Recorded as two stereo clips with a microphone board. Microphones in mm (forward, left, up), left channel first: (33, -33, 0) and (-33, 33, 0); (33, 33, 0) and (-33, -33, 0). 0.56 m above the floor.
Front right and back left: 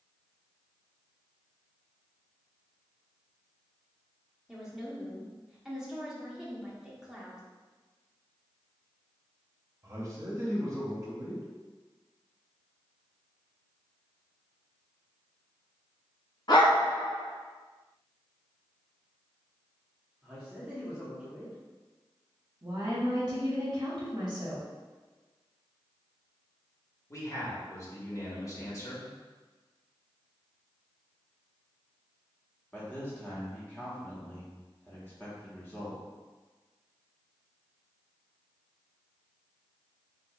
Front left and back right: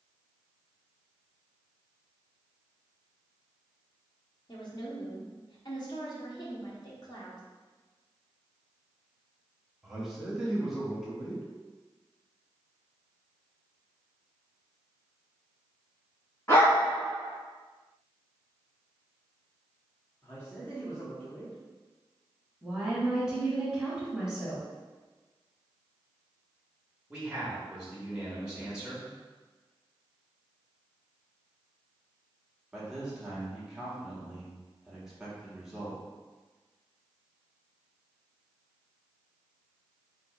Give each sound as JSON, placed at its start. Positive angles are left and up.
{"t": 4.5, "sound": "a woman speaking", "azimuth_deg": 50, "distance_m": 0.9}
{"t": 9.8, "sound": "a man speaking", "azimuth_deg": 140, "distance_m": 1.0}
{"t": 16.5, "sound": "a dog barking", "azimuth_deg": -15, "distance_m": 1.3}
{"t": 20.2, "sound": "a man speaking", "azimuth_deg": 55, "distance_m": 1.2}
{"t": 22.6, "sound": "a woman speaking", "azimuth_deg": 135, "distance_m": 0.9}
{"t": 27.1, "sound": "a man speaking", "azimuth_deg": -60, "distance_m": 1.0}
{"t": 32.7, "sound": "a man speaking", "azimuth_deg": -60, "distance_m": 1.0}